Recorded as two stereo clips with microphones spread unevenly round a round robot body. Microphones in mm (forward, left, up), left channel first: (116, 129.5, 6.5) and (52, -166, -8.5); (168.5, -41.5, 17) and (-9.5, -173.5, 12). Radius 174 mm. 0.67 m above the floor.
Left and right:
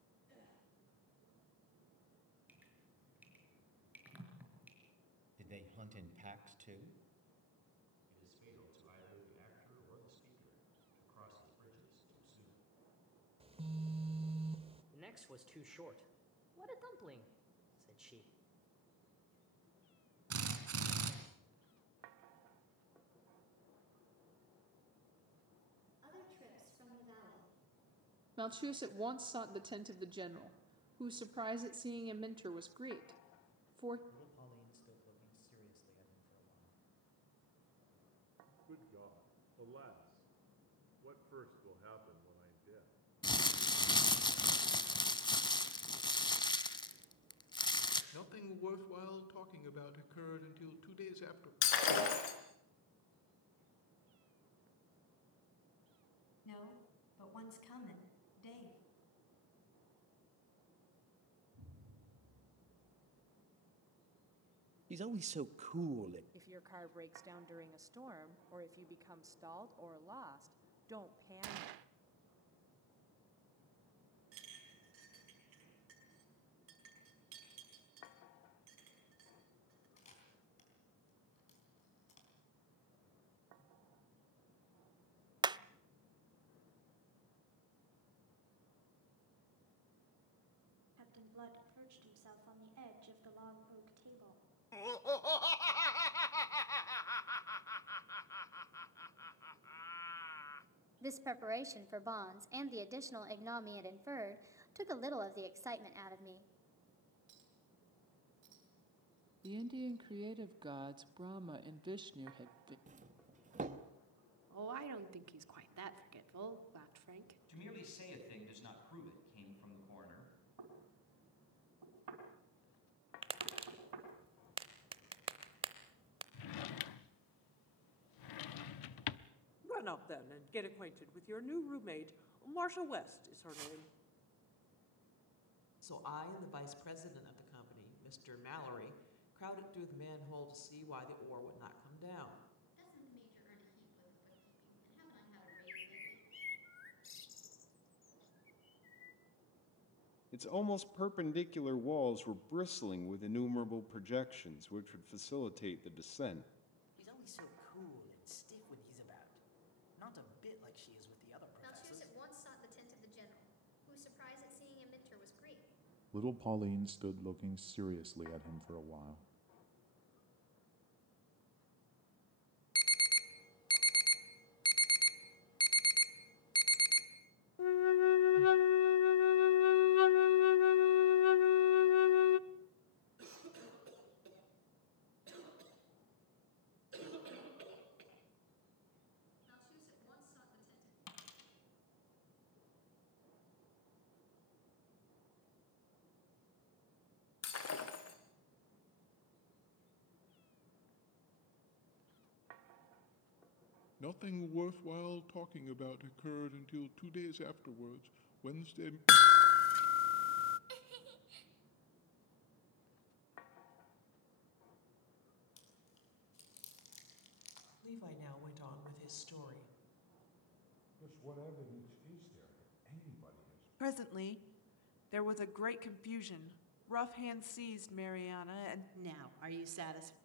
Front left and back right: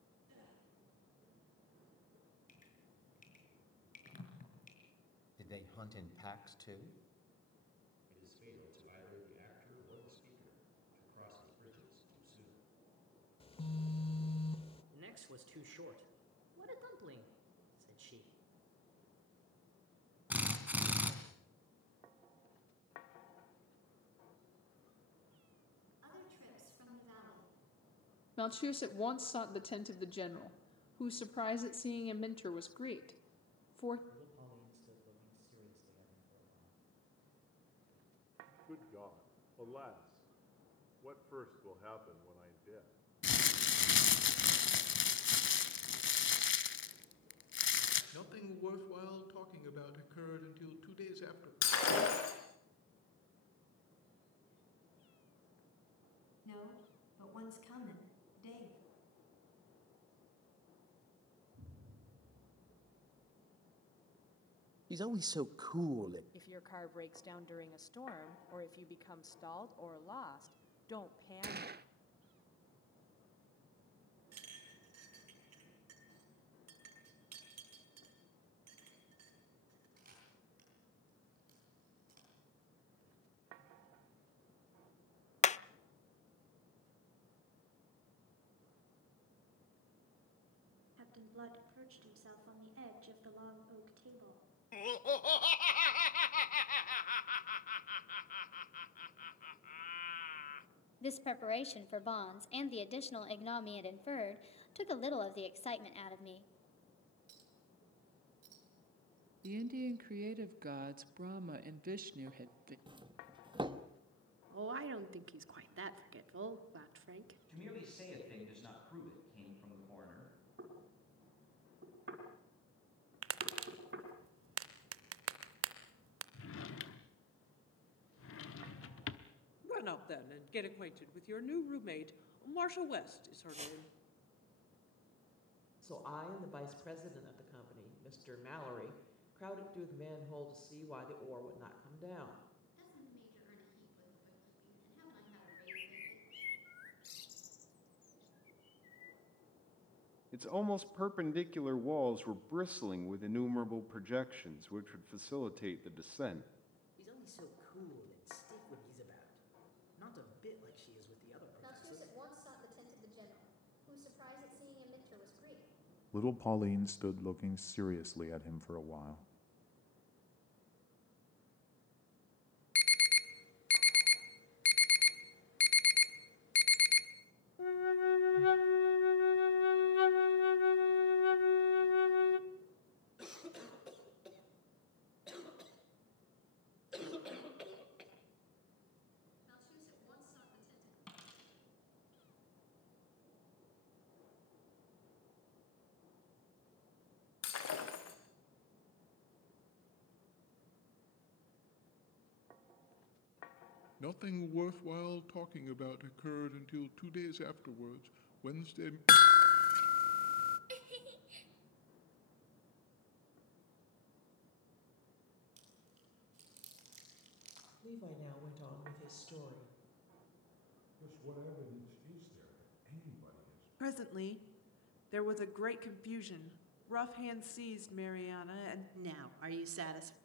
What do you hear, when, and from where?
0.3 s a gasp: 165° left, 8 m
2.5 s dripping: 15° right, 5.5 m
5.4 s a man speaking: 35° right, 3 m
8.1 s a man speaking: 95° right, 6 m
13.4 s a phone buzzing: 30° right, 1.4 m
14.9 s a man speaking: 170° left, 1.6 m
20.3 s a drill: 60° right, 3.5 m
26.0 s a woman speaking: straight behind, 8.5 m
28.4 s a woman speaking: 30° right, 1.2 m
34.1 s a man speaking: 145° left, 3 m
38.7 s a man speaking: 55° right, 2 m
43.2 s crumpling: 5° left, 1.6 m
48.1 s a man speaking: 50° left, 2.5 m
51.6 s breaking glass: 80° left, 4 m
56.5 s a woman speaking: 65° left, 5 m
61.5 s an explosion: 115° right, 4 m
64.9 s a man speaking: 100° right, 0.6 m
66.3 s a woman speaking: 30° right, 1.4 m
71.4 s a gunshot: 90° right, 0.7 m
74.3 s a clink: 155° right, 4.5 m
80.0 s a camera shutter: 150° left, 4 m
85.4 s hammering: 25° right, 0.5 m
91.0 s a woman speaking: 140° right, 2.0 m
94.7 s laughter: straight ahead, 0.7 m
101.0 s a woman speaking: 25° right, 1.6 m
107.3 s a clink: 160° right, 3.5 m
109.4 s a woman speaking: 170° right, 0.9 m
112.9 s a doorbell: 110° right, 1.2 m
114.5 s a woman speaking: 135° right, 1.6 m
117.5 s a man speaking: 125° left, 5.5 m
120.6 s knocking: 110° right, 5 m
123.2 s tapping: straight behind, 0.6 m
126.3 s a drawer: 80° left, 0.7 m
129.6 s a woman speaking: 5° right, 1.6 m
133.5 s a whoosh: 85° right, 2 m
135.8 s a woman speaking: 125° left, 2.5 m
142.8 s a woman speaking: 65° left, 9.5 m
145.5 s a bird: 30° left, 1.5 m
150.3 s a man speaking: 140° left, 0.5 m
157.0 s a man speaking: 90° left, 2 m
161.6 s a woman speaking: 140° left, 3 m
166.1 s a man speaking: 40° right, 0.6 m
172.8 s an alarm: straight ahead, 1.4 m
177.6 s a flute: 60° left, 0.6 m
183.2 s a cough: 55° right, 10 m
189.5 s a woman speaking: 40° left, 9.5 m
191.1 s a dropped coin: 125° left, 3 m
197.4 s breaking glass: 40° left, 3 m
204.0 s a man speaking: 20° left, 0.8 m
209.1 s a chime: 55° left, 0.6 m
210.7 s a giggle: 85° right, 1.7 m
215.6 s chewing: 150° left, 3 m
217.8 s a woman speaking: 110° left, 3 m
221.0 s a man speaking: 165° left, 3 m
223.8 s a woman speaking: 65° left, 1.2 m
228.9 s a woman speaking: 145° right, 1.5 m